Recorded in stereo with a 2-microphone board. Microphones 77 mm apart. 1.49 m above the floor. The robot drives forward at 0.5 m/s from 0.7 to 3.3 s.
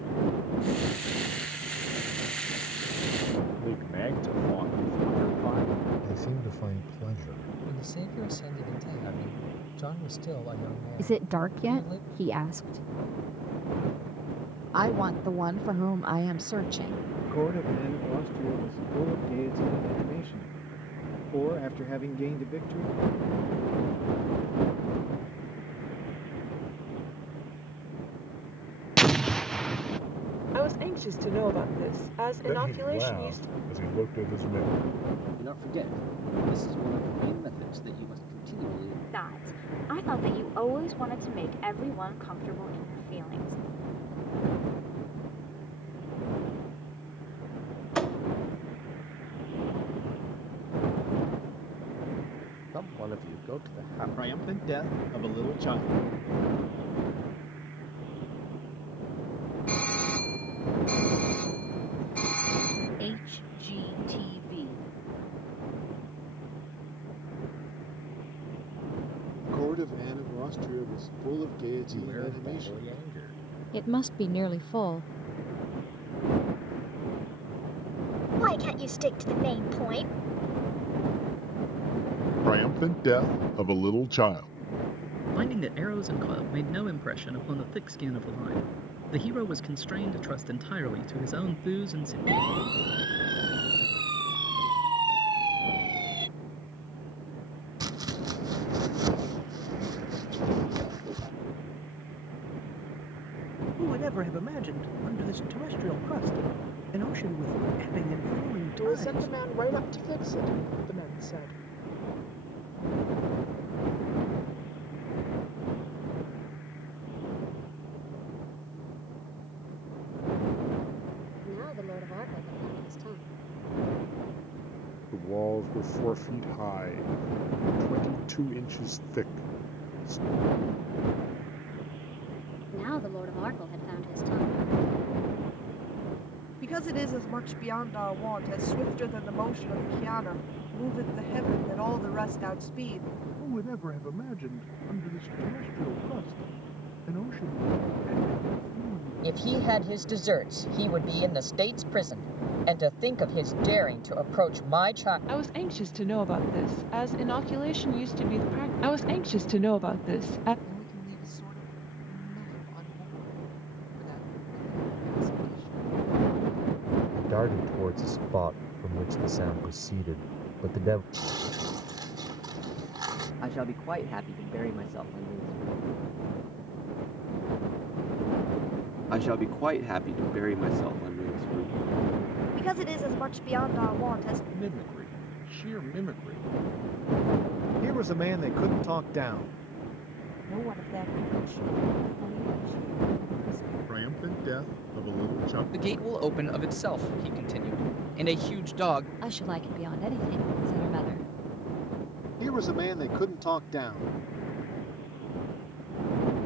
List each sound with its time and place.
3.6 s a man speaking: 60° left (ahead or behind)
6.0 s a man speaking: 45° left (ahead or behind)
7.7 s a man speaking: 80° left
11.0 s a woman speaking: 30° right (ahead or behind)
14.7 s a woman speaking: 70° right (ahead or behind)
17.2 s a man speaking: 30° left (ahead or behind)
29.0 s an explosion: 5° left (ahead or behind)
30.5 s a woman speaking: 35° right (ahead or behind)
32.5 s a man speaking: 40° left (ahead or behind)
35.4 s a man speaking: 90° right
39.1 s a woman speaking: 20° left (ahead or behind)
48.0 s a thud: 5° left (ahead or behind)
52.7 s a man speaking: 50° right (ahead or behind)
54.2 s a man speaking: 65° left (ahead or behind)
59.7 s a doorbell: 20° left (ahead or behind)
63.0 s a woman speaking: 30° left (ahead or behind)
69.4 s a man speaking: 85° right
71.9 s a man speaking: 60° right (ahead or behind)
73.7 s a woman speaking: 85° left
78.4 s a woman speaking: 5° left (ahead or behind)
82.5 s a man speaking: 60° left (ahead or behind)
85.3 s a man speaking: 15° right (ahead or behind)
92.3 s a siren: 75° right (ahead or behind)
97.8 s chopping: 60° right (ahead or behind)
103.8 s a man speaking: 25° right (ahead or behind)
108.8 s a woman speaking: 70° left (ahead or behind)
121.4 s a woman speaking: 60° right (ahead or behind)
125.1 s a man speaking: 40° left (ahead or behind)
132.7 s a woman speaking: 20° left (ahead or behind)
136.6 s a woman speaking: 20° left (ahead or behind)
143.4 s a man speaking: 20° left (ahead or behind)
149.2 s a woman speaking: 65° right (ahead or behind)
155.3 s a woman speaking: 10° left (ahead or behind)
158.8 s a woman speaking: 15° left (ahead or behind)
160.7 s a woman speaking: 75° left (ahead or behind)
167.1 s a man speaking: 50° right (ahead or behind)
171.1 s tearing paper: 65° right (ahead or behind)
173.4 s a man speaking: centre (ahead or behind)
179.1 s a man speaking: 5° right (ahead or behind)
182.6 s a woman speaking: 15° left (ahead or behind)
184.5 s a man speaking: 20° right (ahead or behind)
187.8 s a man speaking: 35° right (ahead or behind)
190.5 s a woman speaking: 35° right (ahead or behind)
193.9 s a man speaking: 60° right (ahead or behind)
195.7 s a man speaking: 5° left (ahead or behind)
199.2 s a woman speaking: 10° right (ahead or behind)
202.4 s a man speaking: 70° left (ahead or behind)